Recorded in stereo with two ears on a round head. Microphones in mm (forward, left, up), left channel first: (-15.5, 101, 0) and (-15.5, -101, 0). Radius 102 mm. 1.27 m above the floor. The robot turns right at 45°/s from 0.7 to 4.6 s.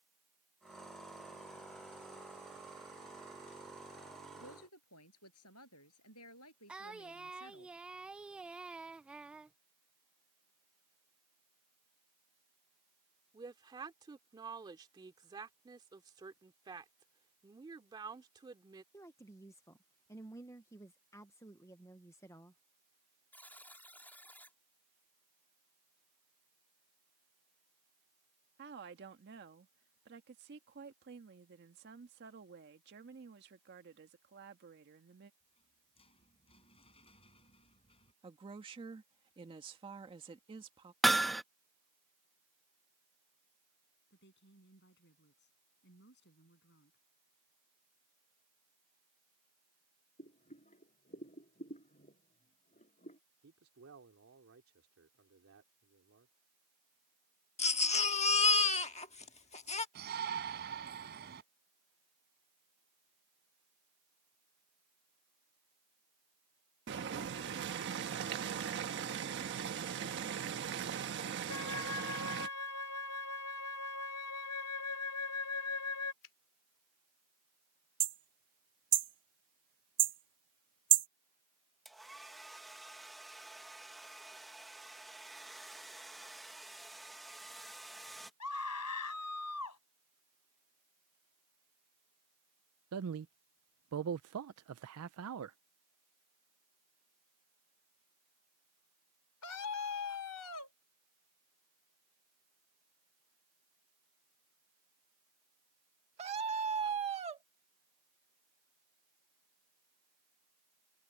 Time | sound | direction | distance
4.4 | a woman speaking | 55° left (ahead or behind) | ?
6.7 | singing | 5° right (ahead or behind) | ?
13.3 | a woman speaking | 20° right (ahead or behind) | ?
18.9 | a woman speaking | 15° left (ahead or behind) | ?
23.3 | a buzzer | 10° left (ahead or behind) | ?
28.6 | a woman speaking | 45° right (ahead or behind) | ?
35.4 | a rattle | 25° left (ahead or behind) | ?
38.2 | a woman speaking | 20° right (ahead or behind) | ?
41.0 | hammering | centre (ahead or behind) | ?
44.1 | a woman speaking | 50° left (ahead or behind) | ?
50.2 | boiling | 35° left (ahead or behind) | ?
53.4 | a man speaking | 60° right (ahead or behind) | ?
57.6 | a baby crying | 30° left (ahead or behind) | ?
60.0 | a shout | 45° right (ahead or behind) | ?
66.9 | boiling | 50° right (ahead or behind) | ?
71.5 | a flute | 90° left | ?
76.2 | a finger snap | 70° left (ahead or behind) | ?
78.0 | hammering | 40° right (ahead or behind) | ?
81.8 | a hair dryer | centre (ahead or behind) | ?
88.4 | a scream | 90° left | ?
92.9 | a man speaking | 65° right (ahead or behind) | ?
99.4 | a scream | 75° left (ahead or behind) | ?
106.2 | a scream | 30° right (ahead or behind) | ?